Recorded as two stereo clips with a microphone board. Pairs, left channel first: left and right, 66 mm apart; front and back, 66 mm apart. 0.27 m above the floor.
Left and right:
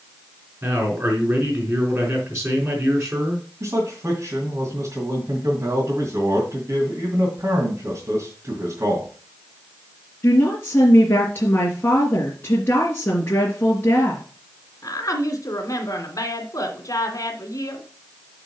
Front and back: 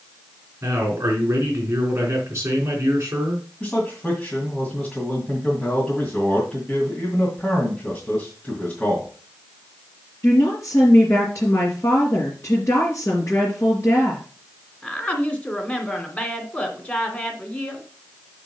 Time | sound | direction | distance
0.6 | a man speaking | 135° right | 4 m
3.6 | a man speaking | 70° right | 2.5 m
10.2 | a woman speaking | 35° left | 2.5 m
14.8 | a woman speaking | 65° left | 2 m